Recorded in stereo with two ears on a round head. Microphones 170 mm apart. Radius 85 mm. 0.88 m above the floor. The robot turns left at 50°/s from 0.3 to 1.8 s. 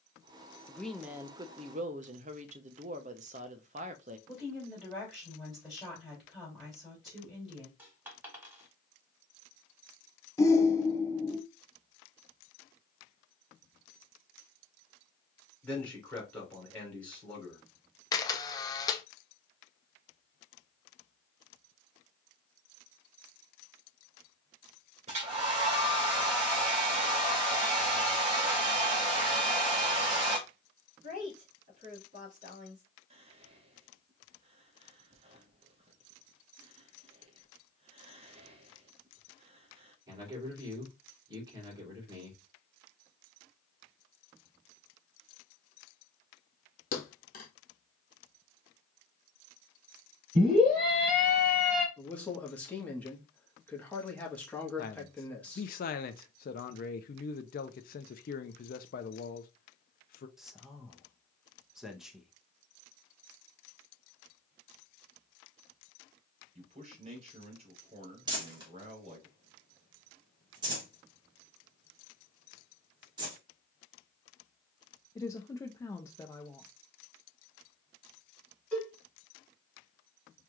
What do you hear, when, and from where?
0.7 s a woman speaking: 10° left, 0.6 m; by 4.2 s 45° right, 0.6 m
4.3 s a woman speaking: centre (ahead or behind), 3 m
7.8 s a dropped coin: 10° right (ahead or behind), 1.3 m
10.4 s a shout: 15° left (ahead or behind), 1.0 m
15.6 s a man speaking: 5° left (ahead or behind), 2.5 m
18.1 s a camera shutter: 20° left (ahead or behind), 0.6 m
25.1 s a hair dryer: 35° right (ahead or behind), 2 m
31.0 s a woman speaking: 35° right (ahead or behind), 2.5 m
33.1 s whispering: 30° right (ahead or behind), 1.0 m
40.1 s a man speaking: 20° right (ahead or behind), 2.5 m
46.9 s a thud: 50° left (ahead or behind), 1.2 m
50.4 s a scream: 40° right (ahead or behind), 2.5 m
52.0 s a man speaking: 10° left (ahead or behind), 1.2 m
54.8 s a man speaking: 45° left (ahead or behind), 0.5 m
60.4 s a man speaking: centre (ahead or behind), 0.7 m
66.5 s a man speaking: 35° right (ahead or behind), 3.5 m
68.3 s crumpling: 25° right (ahead or behind), 2.0 m
75.2 s a woman speaking: 15° left (ahead or behind), 0.5 m
78.7 s a cowbell: 10° left (ahead or behind), 3 m